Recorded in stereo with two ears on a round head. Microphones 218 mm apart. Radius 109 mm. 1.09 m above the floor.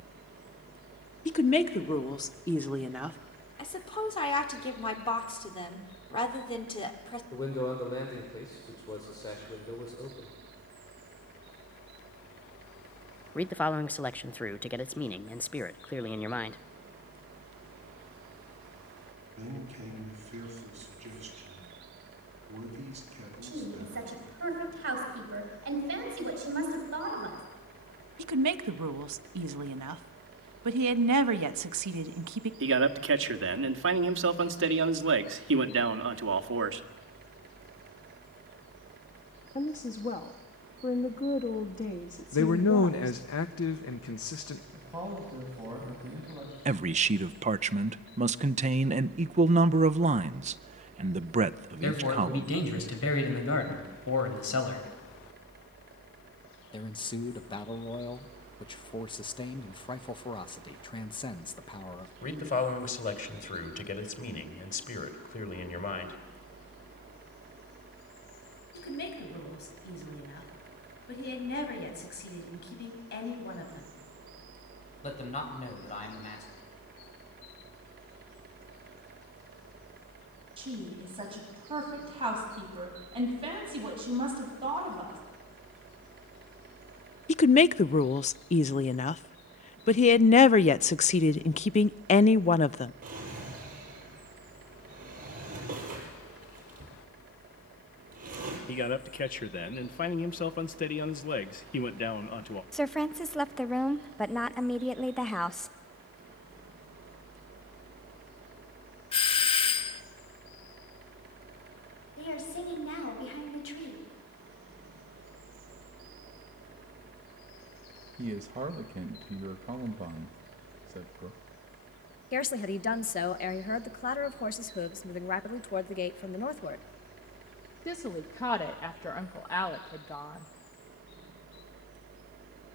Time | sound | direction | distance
1.2 | a woman speaking | 30° left (ahead or behind) | 1.8 m
3.6 | a woman speaking | 20° left (ahead or behind) | 3.5 m
7.3 | a man speaking | 15° left (ahead or behind) | 4.5 m
13.3 | a man speaking | 5° left (ahead or behind) | 0.5 m
19.4 | a man speaking | 30° right (ahead or behind) | 7.5 m
23.4 | a woman speaking | 50° right (ahead or behind) | 4.5 m
28.2 | a woman speaking | 80° right | 1.3 m
32.6 | a man speaking | 55° right (ahead or behind) | 1.7 m
39.5 | a woman speaking | 30° left (ahead or behind) | 1.3 m
42.3 | a man speaking | 60° left (ahead or behind) | 1.0 m
44.7 | a man speaking | 15° right (ahead or behind) | 6.5 m
46.6 | a man speaking | 30° right (ahead or behind) | 0.7 m
51.8 | a man speaking | 65° left (ahead or behind) | 5.5 m
56.7 | a man speaking | 20° left (ahead or behind) | 1.2 m
62.2 | a man speaking | 35° left (ahead or behind) | 3 m
68.7 | a woman speaking | 45° left (ahead or behind) | 7 m
75.0 | a man speaking | 30° left (ahead or behind) | 7 m
80.6 | a woman speaking | 25° right (ahead or behind) | 8 m
87.3 | a woman speaking | 30° left (ahead or behind) | 0.5 m
93.0 | a drawer | 35° right (ahead or behind) | 6.5 m
98.7 | a man speaking | 35° left (ahead or behind) | 0.8 m
102.7 | a woman speaking | centre (ahead or behind) | 0.8 m
109.1 | a doorbell | 25° left (ahead or behind) | 0.6 m
112.2 | a woman speaking | 55° left (ahead or behind) | 7.5 m
118.2 | a man speaking | 25° right (ahead or behind) | 1.1 m
122.3 | a woman speaking | 35° left (ahead or behind) | 1.0 m
127.8 | a woman speaking | 15° left (ahead or behind) | 1.0 m